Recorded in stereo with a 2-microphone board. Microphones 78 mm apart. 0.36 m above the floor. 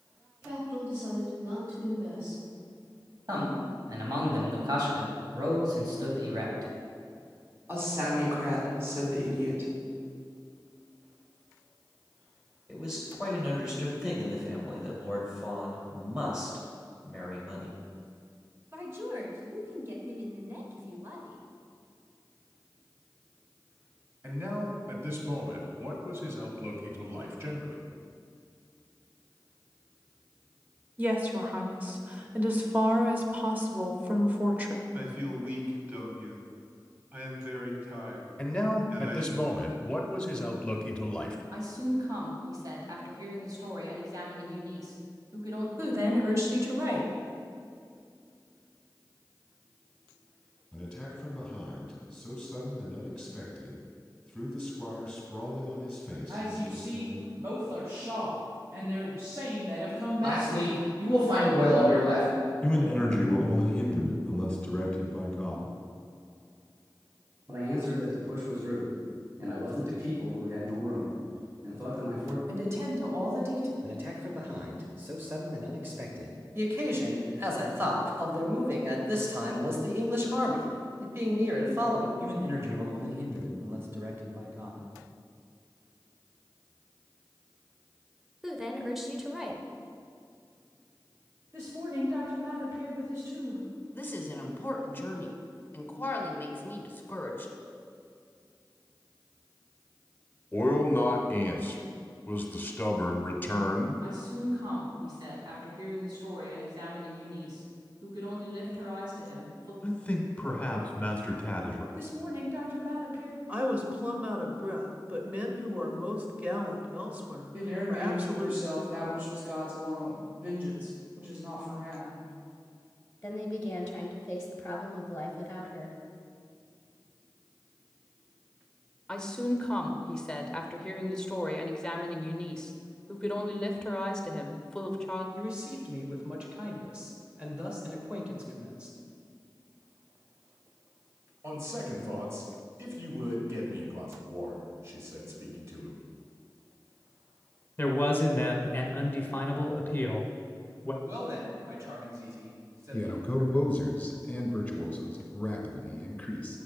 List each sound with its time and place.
0.4 s a woman speaking: 40° right (ahead or behind), 2 m
3.3 s a man speaking: 55° right (ahead or behind), 2.5 m
7.7 s a woman speaking: 30° right (ahead or behind), 3 m
12.7 s a man speaking: 10° right (ahead or behind), 1.6 m
18.7 s a woman speaking: 35° right (ahead or behind), 1.5 m
24.2 s a man speaking: 35° right (ahead or behind), 1.7 m
31.0 s a woman speaking: 20° right (ahead or behind), 0.8 m
34.9 s a man speaking: 20° right (ahead or behind), 1.7 m
38.4 s a man speaking: 15° left (ahead or behind), 1.0 m
41.5 s a woman speaking: 50° right (ahead or behind), 1.9 m
45.8 s a woman speaking: 40° right (ahead or behind), 1.7 m
50.7 s a man speaking: 5° left (ahead or behind), 2.5 m
56.3 s a woman speaking: 45° right (ahead or behind), 1.5 m
60.2 s a man speaking: 70° right (ahead or behind), 3 m
62.6 s a man speaking: 10° left (ahead or behind), 1.7 m
67.5 s a man speaking: 35° right (ahead or behind), 1.9 m
72.5 s a woman speaking: 40° right (ahead or behind), 2.5 m
73.8 s a man speaking: 30° right (ahead or behind), 1.0 m
76.5 s a man speaking: 30° right (ahead or behind), 1.5 m
82.2 s a man speaking: 30° right (ahead or behind), 1.4 m
88.4 s a woman speaking: 5° right (ahead or behind), 1.0 m
91.5 s a woman speaking: 40° right (ahead or behind), 1.4 m
93.9 s a woman speaking: 25° left (ahead or behind), 0.9 m
100.5 s a man speaking: 25° left (ahead or behind), 0.9 m
104.0 s a woman speaking: 65° right (ahead or behind), 3 m
109.8 s a man speaking: 20° left (ahead or behind), 1.1 m
112.0 s a woman speaking: 30° right (ahead or behind), 2.0 m
113.5 s a woman speaking: 20° right (ahead or behind), 1.1 m
117.5 s a woman speaking: 25° right (ahead or behind), 1.3 m
123.2 s a woman speaking: 20° left (ahead or behind), 1.0 m
129.1 s a woman speaking: 10° left (ahead or behind), 0.8 m
135.3 s a man speaking: 15° right (ahead or behind), 1.6 m
141.4 s a man speaking: 40° right (ahead or behind), 1.8 m
147.8 s a man speaking: 25° left (ahead or behind), 0.9 m
151.0 s a man speaking: 40° right (ahead or behind), 2.5 m
152.9 s a man speaking: 20° left (ahead or behind), 1.2 m